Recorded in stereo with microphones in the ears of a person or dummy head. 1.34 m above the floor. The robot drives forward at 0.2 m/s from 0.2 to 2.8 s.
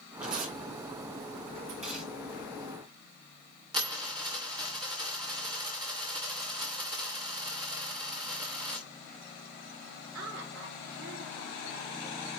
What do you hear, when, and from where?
0.2 s tearing paper: 55° right (ahead or behind), 1.9 m; by 2.1 s 45° right (ahead or behind), 2 m
3.7 s a dropped coin: 25° right (ahead or behind), 0.9 m
10.1 s a woman speaking: 65° right (ahead or behind), 3.5 m